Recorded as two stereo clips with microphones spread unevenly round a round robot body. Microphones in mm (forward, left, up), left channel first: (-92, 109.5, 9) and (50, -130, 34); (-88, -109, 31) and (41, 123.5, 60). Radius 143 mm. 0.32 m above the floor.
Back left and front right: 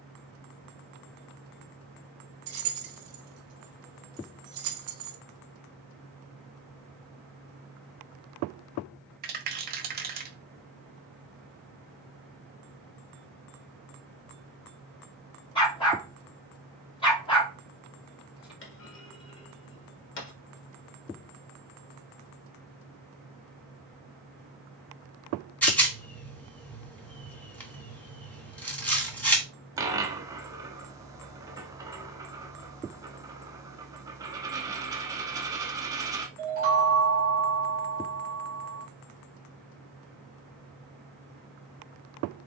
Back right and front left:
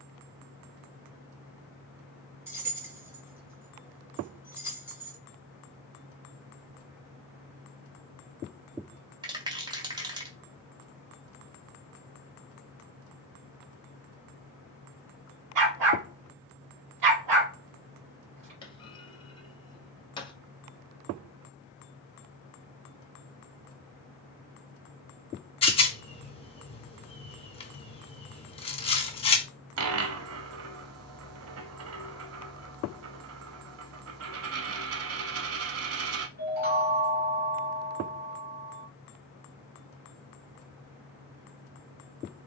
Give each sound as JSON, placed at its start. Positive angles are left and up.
{"t": 2.5, "sound": "keys jangling", "azimuth_deg": -25, "distance_m": 1.9}
{"t": 9.2, "sound": "a rattle", "azimuth_deg": -15, "distance_m": 1.5}
{"t": 15.6, "sound": "a dog barking", "azimuth_deg": 45, "distance_m": 3.0}
{"t": 18.6, "sound": "a clunk", "azimuth_deg": 170, "distance_m": 1.8}
{"t": 25.6, "sound": "a rattle", "azimuth_deg": -165, "distance_m": 1.5}
{"t": 29.8, "sound": "a dropped coin", "azimuth_deg": 20, "distance_m": 0.7}
{"t": 36.4, "sound": "a chime", "azimuth_deg": 5, "distance_m": 2.0}